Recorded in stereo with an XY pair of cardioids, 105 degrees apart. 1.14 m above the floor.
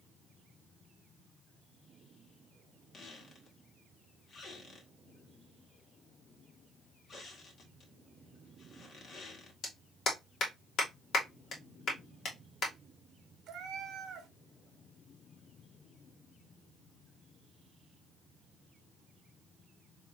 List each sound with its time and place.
2.9 s a squeak: 55° left, 1.8 m
9.6 s a clap: 60° left, 2.0 m
13.5 s a cat meowing: 70° right, 0.9 m